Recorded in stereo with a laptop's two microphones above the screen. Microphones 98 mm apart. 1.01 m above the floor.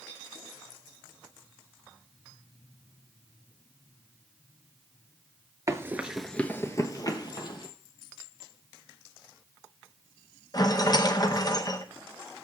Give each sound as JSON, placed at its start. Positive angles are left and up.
{"t": 5.7, "sound": "running footsteps", "side_deg": -30, "distance_m": 1.1}
{"t": 10.5, "sound": "a rattle", "side_deg": 40, "distance_m": 0.7}